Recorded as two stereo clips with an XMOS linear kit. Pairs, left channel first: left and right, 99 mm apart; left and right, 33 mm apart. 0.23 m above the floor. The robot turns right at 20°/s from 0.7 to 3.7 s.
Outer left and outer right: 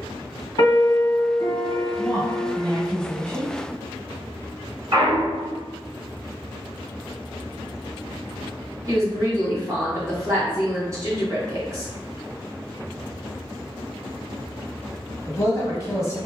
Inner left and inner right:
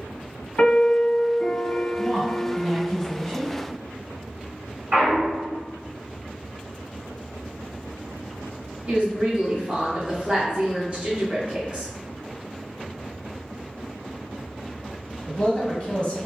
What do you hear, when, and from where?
0.6 s a piano: 75° left, 0.9 m; by 2.8 s 115° left, 0.9 m
2.0 s a woman speaking: 10° left (ahead or behind), 1.3 m; by 3.5 s 20° left (ahead or behind), 1.3 m
4.9 s a clunk: 40° right (ahead or behind), 1.9 m
8.9 s a woman speaking: 30° right (ahead or behind), 1.5 m
15.3 s a man speaking: 30° left (ahead or behind), 1.3 m